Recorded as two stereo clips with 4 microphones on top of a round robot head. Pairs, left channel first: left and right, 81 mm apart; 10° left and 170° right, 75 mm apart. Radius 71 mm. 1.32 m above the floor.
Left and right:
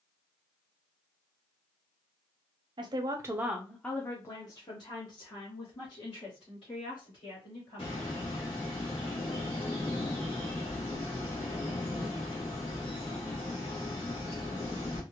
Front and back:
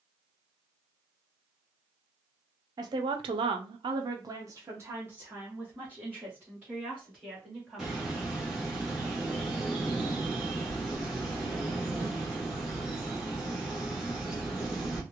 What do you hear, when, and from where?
2.8 s a woman speaking: 125° right, 0.7 m; by 8.0 s 115° left, 3 m
7.8 s a bird: 105° left, 1.3 m